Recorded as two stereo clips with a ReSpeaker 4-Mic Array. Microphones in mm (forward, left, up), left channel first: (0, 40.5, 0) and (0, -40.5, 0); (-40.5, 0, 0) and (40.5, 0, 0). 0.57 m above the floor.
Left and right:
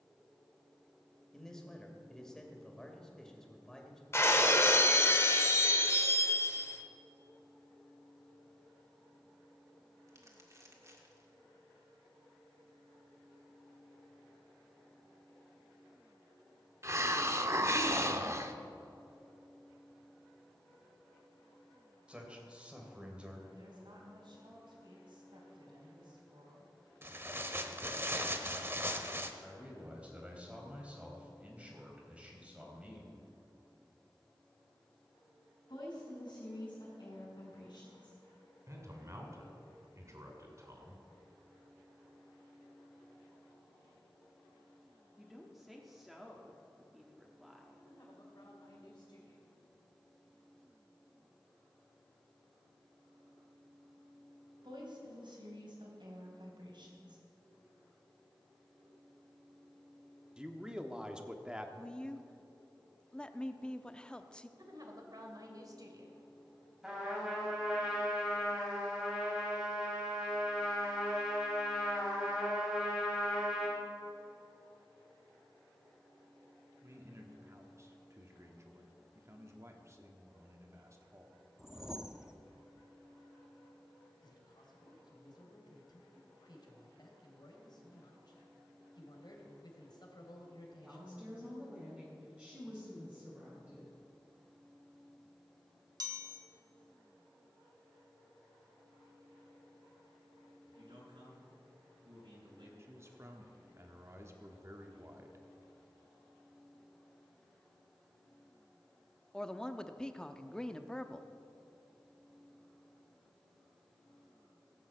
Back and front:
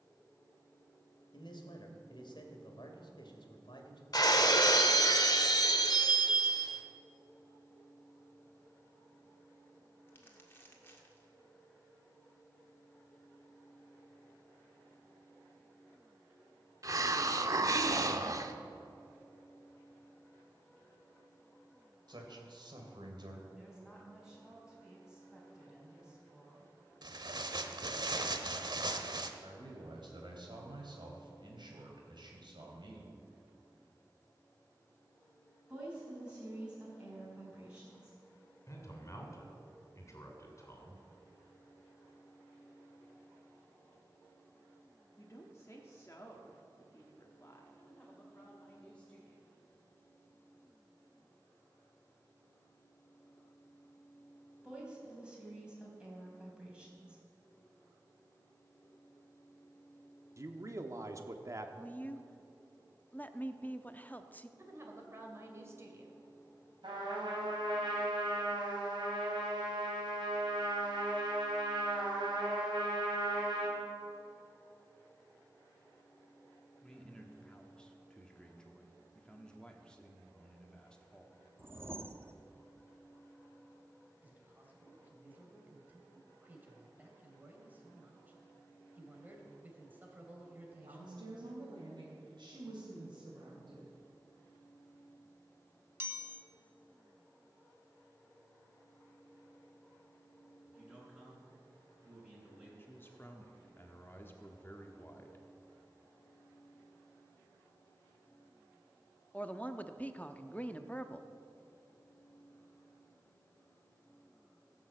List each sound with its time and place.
1.3 s a man speaking: 170° left, 1.8 m
4.1 s breaking glass: 145° left, 1.0 m
10.1 s crumpling: 130° right, 1.8 m
16.8 s a hiss: 40° right, 0.8 m
22.1 s a man speaking: 15° right, 2.5 m
23.6 s a woman speaking: 80° right, 4 m
27.0 s tearing paper: 30° right, 0.9 m
29.4 s a man speaking: 15° right, 3.5 m
35.7 s a woman speaking: 75° left, 4.5 m
38.7 s a man speaking: 135° right, 2.5 m
45.2 s a woman speaking: straight behind, 1.1 m
47.8 s a woman speaking: 110° left, 3 m
54.6 s a woman speaking: 80° right, 4 m
60.4 s a man speaking: 15° right, 1.0 m
61.8 s a woman speaking: 150° left, 0.6 m
64.6 s a woman speaking: 55° right, 2.5 m
66.8 s a trumpet: 10° right, 4.5 m
76.8 s a man speaking: 110° right, 1.3 m
81.6 s a whoosh: 10° right, 0.6 m
84.2 s a man speaking: 65° left, 2.5 m
90.8 s a woman speaking: 20° right, 3 m
96.0 s a chime: 60° right, 1.3 m
100.7 s a man speaking: 80° right, 6 m
102.8 s a man speaking: 130° right, 1.0 m
109.3 s a man speaking: 150° left, 0.6 m